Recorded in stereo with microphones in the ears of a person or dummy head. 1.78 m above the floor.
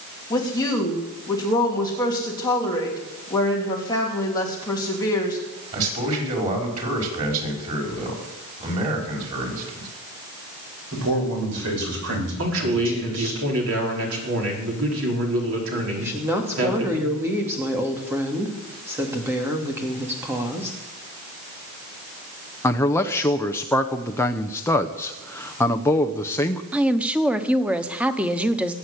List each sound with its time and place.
0.3 s a woman speaking: 20° left (ahead or behind), 3.5 m
5.7 s a man speaking: 40° right (ahead or behind), 5.5 m
10.9 s a man speaking: 80° right, 7.5 m
12.4 s a man speaking: 80° right, 4.5 m
16.0 s a woman speaking: 10° right (ahead or behind), 2.5 m
22.6 s a man speaking: 10° left (ahead or behind), 0.8 m
26.7 s a woman speaking: 5° right (ahead or behind), 1.1 m